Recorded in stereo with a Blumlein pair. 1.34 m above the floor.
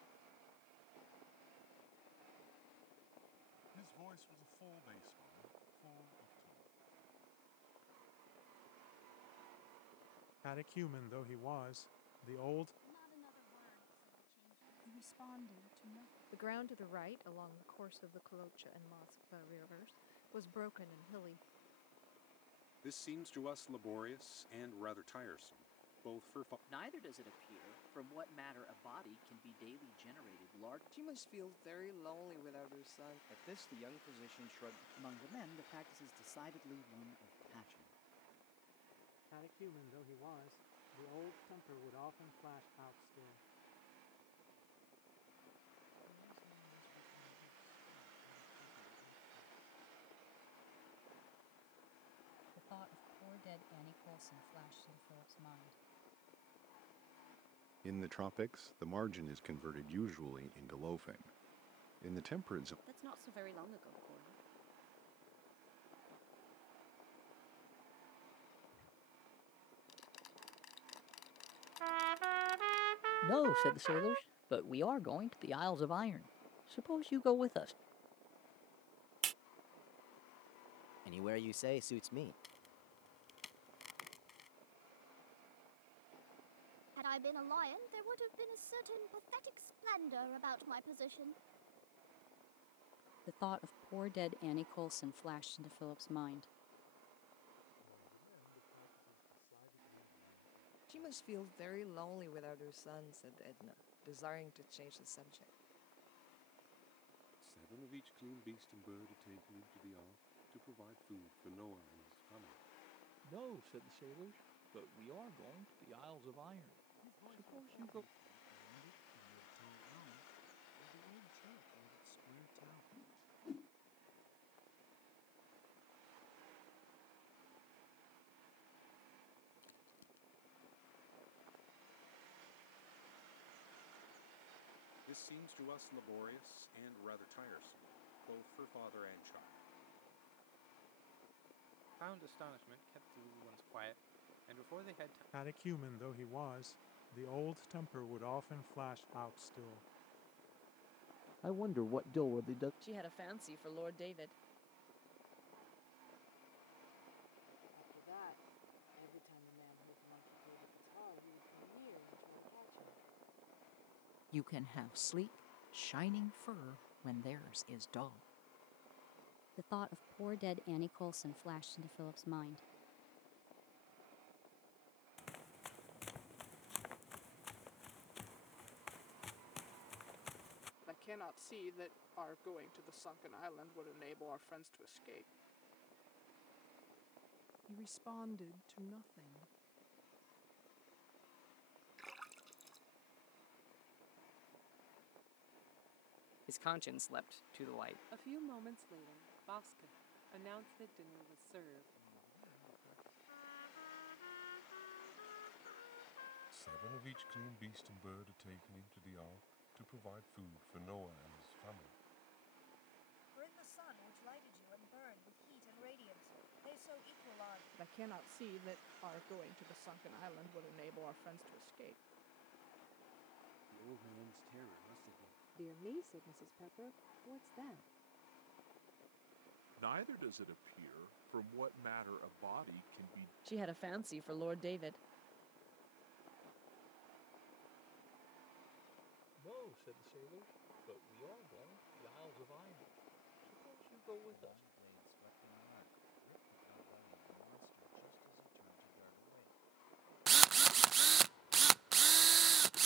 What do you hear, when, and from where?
3.7 s a man speaking: 45° left
10.4 s a man speaking: 50° left
12.8 s a woman speaking: 50° left
14.8 s a woman speaking: 10° left
16.3 s a woman speaking: 60° left
22.8 s a man speaking: 30° left
26.7 s a man speaking: 20° left
30.9 s a woman speaking: 25° left
33.3 s a man speaking: 15° left
35.0 s a man speaking: 25° left
39.3 s a man speaking: 55° left
46.1 s a woman speaking: 65° left
52.5 s a woman speaking: 50° left
57.8 s a man speaking: 25° right
62.9 s a woman speaking: 45° right
68.7 s ticking: 35° left
71.8 s a trumpet: 45° right
73.2 s a man speaking: 25° left
79.2 s a clap: 25° right
81.0 s a man speaking: 50° left
82.4 s a crack: 15° left
87.0 s a woman speaking: 65° right
93.3 s a woman speaking: 40° left
97.8 s a man speaking: 70° left
100.9 s a woman speaking: 35° left
107.4 s a man speaking: straight ahead
113.2 s a man speaking: 25° right
117.0 s a man speaking: 50° left
118.5 s a man speaking: 55° left
122.9 s a whoosh: 20° left
129.6 s a crack: 70° left
135.1 s a man speaking: 65° left
142.0 s a man speaking: 45° right
145.3 s a man speaking: 30° left
151.4 s a man speaking: 15° left
152.8 s a woman speaking: straight ahead
157.7 s a woman speaking: 70° left
164.3 s a woman speaking: 50° left
169.6 s a woman speaking: 40° left
175.2 s running footsteps: 15° left
180.8 s a woman speaking: 15° left
187.7 s a woman speaking: straight ahead
192.0 s a splash: 5° right
196.5 s a man speaking: 50° left
198.1 s a woman speaking: 35° right
201.9 s a man speaking: 60° left
203.3 s a trumpet: 65° left
206.5 s a man speaking: 5° left
213.3 s a woman speaking: 50° left
217.7 s a woman speaking: 40° right
223.7 s a man speaking: 45° right
225.6 s a woman speaking: 5° left
229.8 s a man speaking: 70° right
233.4 s a woman speaking: 10° right
239.4 s a man speaking: 15° left
244.3 s a man speaking: 70° left
250.3 s a drill: 25° right